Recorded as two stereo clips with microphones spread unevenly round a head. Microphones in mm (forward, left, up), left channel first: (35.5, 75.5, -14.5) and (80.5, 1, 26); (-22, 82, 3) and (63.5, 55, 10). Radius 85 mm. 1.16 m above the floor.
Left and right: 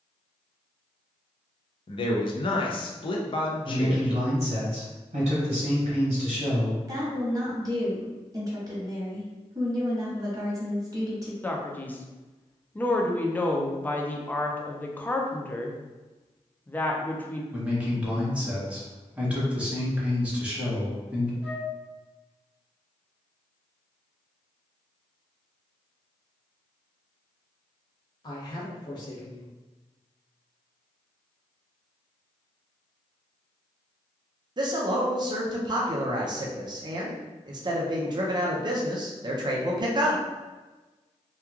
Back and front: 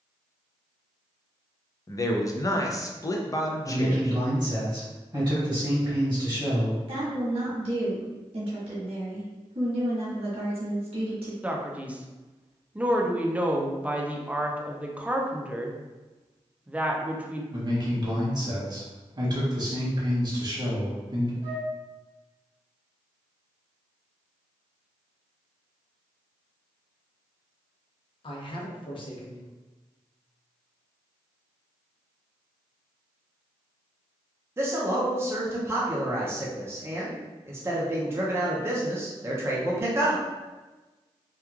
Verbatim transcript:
There was nice split-bottom You mentioned chairs. line sets. I took the same pains to show. That will not do, interrupted Mary, who knew enough of a guardsman's duty to Socrates, nor do we know by the art of the carpenter that which we When making blind sets, I took the same pains to show, and I haven't forsaken you. This alone served to popularize sickness, and instead of being driven out of business, their trade will pick up.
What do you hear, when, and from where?
1.9 s a man speaking: 110° left, 0.6 m
3.6 s a man speaking: 80° right, 1.5 m
6.9 s a woman speaking: 10° right, 1.5 m
11.4 s a man speaking: 60° left, 0.6 m
17.5 s a man speaking: 25° left, 1.1 m
21.4 s a flute: 75° right, 1.2 m
28.2 s a man speaking: 145° left, 0.7 m
34.6 s a man speaking: 30° right, 0.5 m